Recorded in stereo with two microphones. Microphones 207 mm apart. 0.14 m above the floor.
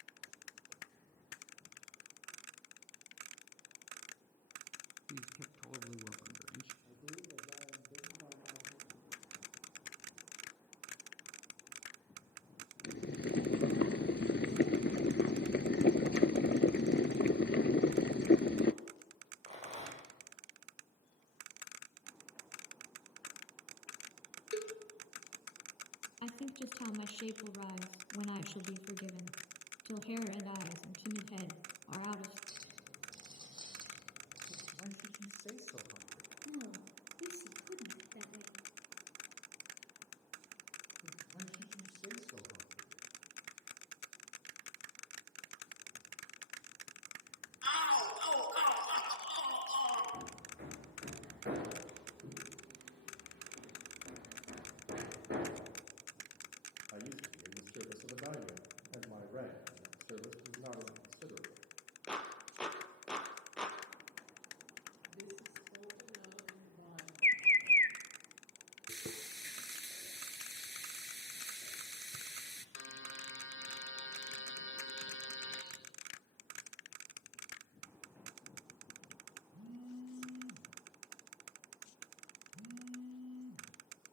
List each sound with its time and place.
5.1 s a man speaking: 20° right (ahead or behind), 1.4 m; by 6.8 s 30° left (ahead or behind), 1.7 m
6.8 s a man speaking: 10° right (ahead or behind), 6 m
12.8 s boiling: 55° left (ahead or behind), 0.6 m
19.5 s a rattle: 30° right (ahead or behind), 10 m
24.5 s a cowbell: 55° right (ahead or behind), 3 m
26.2 s a woman speaking: 30° left (ahead or behind), 1.8 m
32.5 s a clink: 20° right (ahead or behind), 4.5 m
34.5 s a man speaking: 15° left (ahead or behind), 5.5 m
36.5 s a woman speaking: 50° right (ahead or behind), 4.5 m
41.0 s a man speaking: centre (ahead or behind), 8 m
47.6 s a shout: 75° left (ahead or behind), 5.5 m
50.1 s hammering: 55° right (ahead or behind), 9 m
56.9 s a man speaking: 40° right (ahead or behind), 6.5 m
62.1 s a clap: 5° left (ahead or behind), 3 m
65.1 s a woman speaking: 50° right (ahead or behind), 7 m
67.2 s a bird: 10° left (ahead or behind), 1.0 m
68.9 s frying: 55° right (ahead or behind), 1.5 m
72.8 s a buzzer: 75° left (ahead or behind), 7.5 m
79.5 s a phone buzzing: 85° right, 4.5 m